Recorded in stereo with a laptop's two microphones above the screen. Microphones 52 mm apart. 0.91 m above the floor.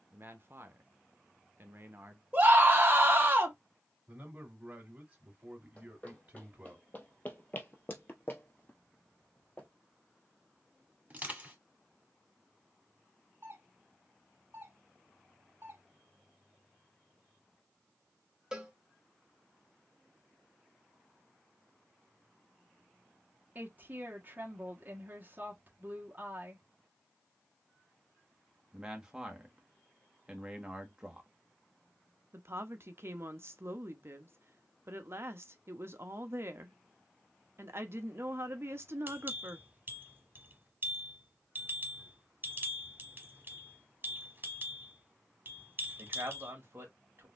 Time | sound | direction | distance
0.1 | a man speaking | 50° right (ahead or behind) | 0.8 m
2.3 | a scream | 35° right (ahead or behind) | 1.4 m
4.1 | a man speaking | 30° right (ahead or behind) | 2.5 m
5.8 | running footsteps | 25° left (ahead or behind) | 1.8 m
11.1 | crushing | 30° right (ahead or behind) | 3 m
13.4 | a doorbell | 55° right (ahead or behind) | 1.8 m
18.5 | a cowbell | 15° right (ahead or behind) | 1.2 m
23.6 | a woman speaking | 35° right (ahead or behind) | 1.3 m
28.7 | a man speaking | 15° right (ahead or behind) | 1.3 m
32.3 | a woman speaking | 55° right (ahead or behind) | 0.9 m
39.1 | a bell | 40° right (ahead or behind) | 0.9 m
46.0 | a man speaking | 55° right (ahead or behind) | 1.8 m